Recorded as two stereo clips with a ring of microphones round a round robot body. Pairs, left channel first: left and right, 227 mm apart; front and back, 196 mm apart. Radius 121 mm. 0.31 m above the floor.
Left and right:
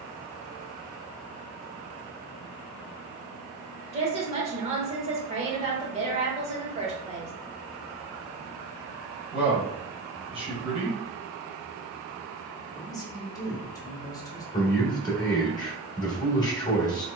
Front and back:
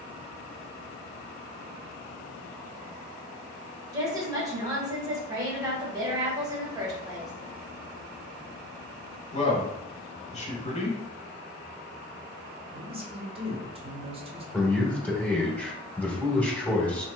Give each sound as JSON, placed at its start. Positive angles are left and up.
{"t": 3.9, "sound": "a woman speaking", "azimuth_deg": -125, "distance_m": 1.3}
{"t": 9.3, "sound": "a man speaking", "azimuth_deg": -35, "distance_m": 1.4}
{"t": 12.7, "sound": "a man speaking", "azimuth_deg": 150, "distance_m": 1.1}
{"t": 14.5, "sound": "a man speaking", "azimuth_deg": 65, "distance_m": 1.2}